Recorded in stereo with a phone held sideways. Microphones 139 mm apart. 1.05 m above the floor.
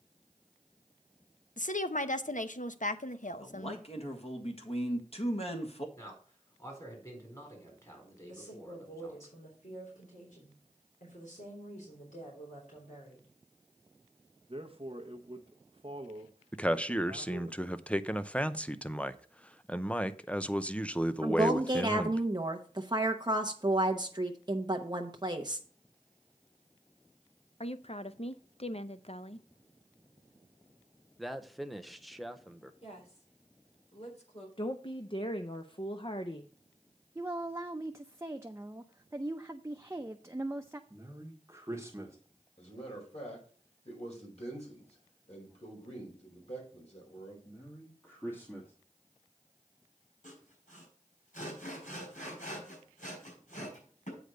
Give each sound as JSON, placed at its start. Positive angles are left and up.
{"t": 1.6, "sound": "a woman speaking", "side_deg": 85, "distance_m": 0.7}
{"t": 3.3, "sound": "a man speaking", "side_deg": 50, "distance_m": 1.7}
{"t": 6.0, "sound": "a man speaking", "side_deg": 30, "distance_m": 4.0}
{"t": 8.3, "sound": "a woman speaking", "side_deg": 80, "distance_m": 3.5}
{"t": 14.5, "sound": "a man speaking", "side_deg": -45, "distance_m": 0.9}
{"t": 16.5, "sound": "a man speaking", "side_deg": 10, "distance_m": 0.5}
{"t": 21.2, "sound": "a woman speaking", "side_deg": -35, "distance_m": 0.8}
{"t": 27.6, "sound": "a woman speaking", "side_deg": 55, "distance_m": 0.6}
{"t": 31.2, "sound": "a man speaking", "side_deg": 0, "distance_m": 0.7}
{"t": 32.8, "sound": "a woman speaking", "side_deg": 55, "distance_m": 3.5}
{"t": 34.6, "sound": "a woman speaking", "side_deg": 40, "distance_m": 0.5}
{"t": 37.1, "sound": "a woman speaking", "side_deg": -20, "distance_m": 0.5}
{"t": 40.9, "sound": "a man speaking", "side_deg": -20, "distance_m": 1.4}
{"t": 42.6, "sound": "a man speaking", "side_deg": 55, "distance_m": 5.5}
{"t": 47.5, "sound": "a man speaking", "side_deg": 15, "distance_m": 1.8}
{"t": 50.2, "sound": "sawing", "side_deg": 80, "distance_m": 5.5}